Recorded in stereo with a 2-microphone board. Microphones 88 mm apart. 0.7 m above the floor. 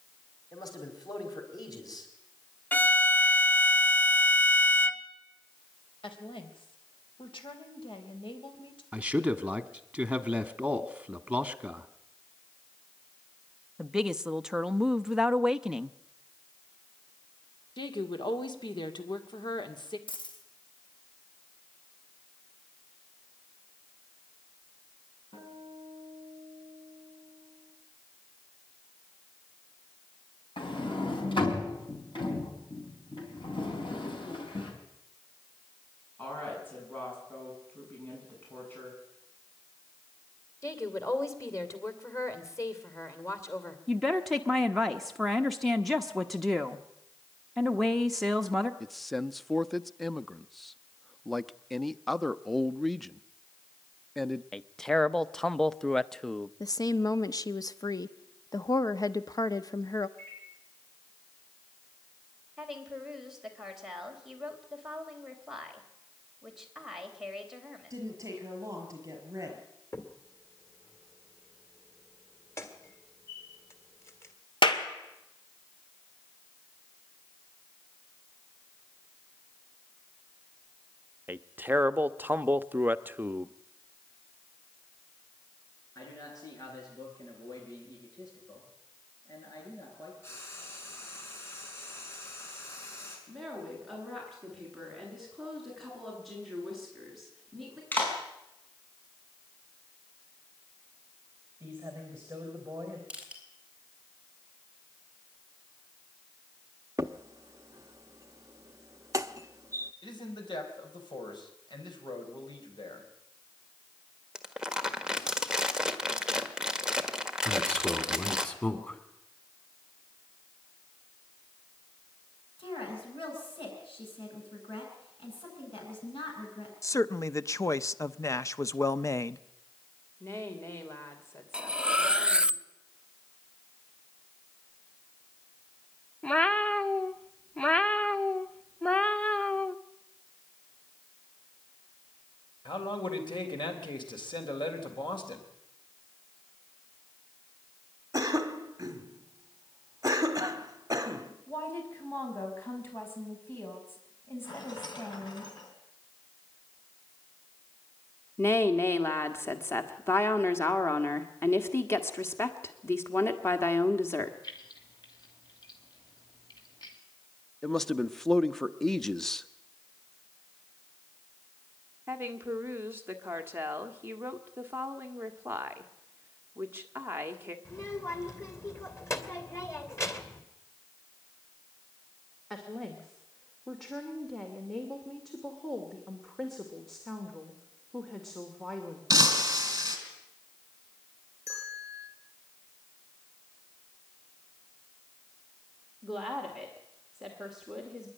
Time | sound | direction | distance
0.5 | a man speaking | 50° left (ahead or behind) | 4.5 m
2.7 | a violin | 20° left (ahead or behind) | 0.6 m
6.0 | a woman speaking | 80° left | 3 m
8.9 | a man speaking | 10° right (ahead or behind) | 1.1 m
13.8 | a woman speaking | 5° right (ahead or behind) | 0.6 m
17.8 | a woman speaking | 65° left (ahead or behind) | 1.9 m
20.1 | a dropped coin | 75° left (ahead or behind) | 3.5 m
25.3 | a guitar | 65° left (ahead or behind) | 7.5 m
30.6 | a sliding door | 75° left (ahead or behind) | 5 m
36.2 | a woman speaking | 20° left (ahead or behind) | 8 m
40.6 | a woman speaking | 35° left (ahead or behind) | 2.5 m
43.9 | a woman speaking | centre (ahead or behind) | 0.8 m
48.8 | a man speaking | centre (ahead or behind) | 0.5 m
54.5 | a man speaking | 5° left (ahead or behind) | 0.5 m
56.6 | a woman speaking | 45° left (ahead or behind) | 0.8 m
60.2 | a microwave | 25° left (ahead or behind) | 9 m
62.6 | a woman speaking | 5° right (ahead or behind) | 3 m
67.9 | a woman speaking | 35° right (ahead or behind) | 6 m
69.9 | a crack | 35° left (ahead or behind) | 2 m
74.6 | a clap | 70° left (ahead or behind) | 2 m
81.3 | a man speaking | 20° right (ahead or behind) | 0.7 m
86.0 | a man speaking | 40° left (ahead or behind) | 10 m
90.2 | frying | 30° left (ahead or behind) | 5 m
93.3 | a woman speaking | centre (ahead or behind) | 9 m
97.9 | a clap | 20° left (ahead or behind) | 6 m
101.6 | a man speaking | 30° right (ahead or behind) | 3.5 m
103.1 | crushing | 15° right (ahead or behind) | 4 m
107.0 | a crack | 35° right (ahead or behind) | 1.0 m
110.0 | a man speaking | 60° left (ahead or behind) | 4.5 m
114.3 | crumpling | 10° right (ahead or behind) | 1.5 m
117.5 | a man speaking | 20° left (ahead or behind) | 2.5 m
122.6 | a woman speaking | 85° left | 9 m
126.8 | a man speaking | 35° left (ahead or behind) | 0.6 m
130.2 | a woman speaking | 30° left (ahead or behind) | 3.5 m
131.5 | cutlery clinking | 10° right (ahead or behind) | 0.5 m
136.2 | a cat meowing | 10° left (ahead or behind) | 0.6 m
142.7 | a man speaking | 65° left (ahead or behind) | 3.5 m
148.1 | a cough | 40° right (ahead or behind) | 2 m
151.5 | a woman speaking | 25° left (ahead or behind) | 5 m
154.4 | a rattle | 55° left (ahead or behind) | 3.5 m
158.4 | a woman speaking | 30° left (ahead or behind) | 1.6 m
164.4 | keys jangling | 55° left (ahead or behind) | 2.5 m
167.6 | a man speaking | 5° left (ahead or behind) | 0.8 m
172.1 | a woman speaking | 25° right (ahead or behind) | 1.6 m
177.7 | a child speaking | 35° left (ahead or behind) | 2.5 m
182.5 | a woman speaking | centre (ahead or behind) | 2.5 m
189.1 | breaking glass | 45° right (ahead or behind) | 3 m
191.5 | a bell | 35° right (ahead or behind) | 9 m
196.0 | a woman speaking | 5° right (ahead or behind) | 2 m